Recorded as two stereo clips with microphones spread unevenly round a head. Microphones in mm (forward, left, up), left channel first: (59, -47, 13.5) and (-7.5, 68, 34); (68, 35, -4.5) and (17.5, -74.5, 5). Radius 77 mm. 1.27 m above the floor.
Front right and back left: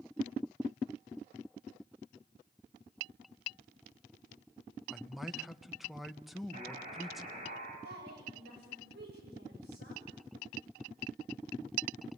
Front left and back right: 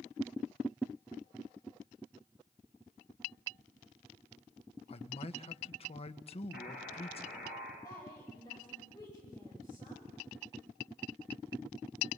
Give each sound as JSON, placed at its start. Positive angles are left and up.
{"t": 4.9, "sound": "a man speaking", "azimuth_deg": 30, "distance_m": 1.4}
{"t": 6.5, "sound": "a buzzer", "azimuth_deg": 90, "distance_m": 9.5}
{"t": 7.8, "sound": "a woman speaking", "azimuth_deg": 135, "distance_m": 8.0}